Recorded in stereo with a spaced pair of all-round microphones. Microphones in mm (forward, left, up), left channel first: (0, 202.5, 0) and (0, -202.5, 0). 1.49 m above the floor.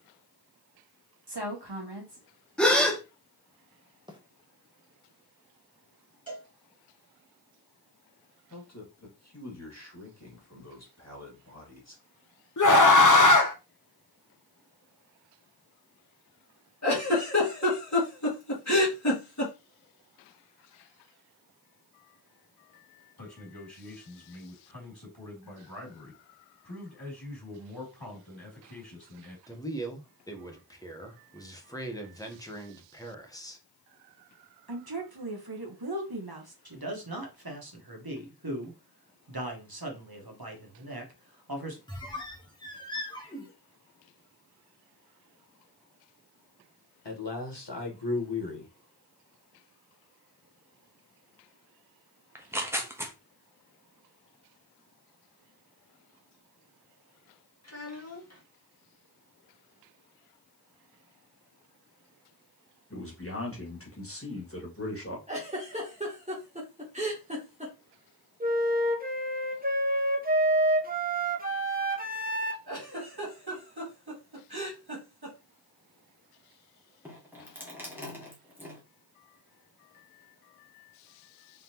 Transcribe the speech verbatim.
So, comrades. Felt a peculiar shrinking from those pallid bodies. Such negotiations, made with cunning supported by bribery, proved as usual more prompt and efficacious than De Lisle, it would appear, was afraid of venturing to Paris. I'm dreadfully afraid it will be Mouse. She does not fasten her bee, who, dying suddenly of a bite in the neck, offers... At last I grew weary. It was beyond him to conceive that a British officer...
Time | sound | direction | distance
1.3 | a woman speaking | 75° right (ahead or behind) | 1.5 m
2.6 | a gasp | centre (ahead or behind) | 0.8 m
4.1 | a bird | 10° right (ahead or behind) | 0.8 m
6.3 | a cowbell | 10° right (ahead or behind) | 3 m
8.5 | a man speaking | 40° left (ahead or behind) | 2.0 m
12.6 | a scream | 50° left (ahead or behind) | 0.6 m
16.8 | a giggle | 40° left (ahead or behind) | 1.7 m
23.2 | a man speaking | 60° left (ahead or behind) | 2.5 m
29.5 | a man speaking | 10° left (ahead or behind) | 1.0 m
34.7 | a woman speaking | 65° right (ahead or behind) | 1.2 m
36.6 | a man speaking | 60° right (ahead or behind) | 1.2 m
41.9 | a squeak | 10° left (ahead or behind) | 1.0 m
47.0 | a man speaking | 85° left | 1.2 m
52.4 | tearing paper | 5° right (ahead or behind) | 0.7 m
57.6 | a child speaking | 40° left (ahead or behind) | 1.7 m
62.9 | a man speaking | 35° left (ahead or behind) | 1.9 m
65.3 | a giggle | 15° right (ahead or behind) | 1.5 m
68.4 | a flute | 20° right (ahead or behind) | 0.7 m
72.7 | a giggle | 65° right (ahead or behind) | 2.0 m
77.0 | dripping | 5° right (ahead or behind) | 1.6 m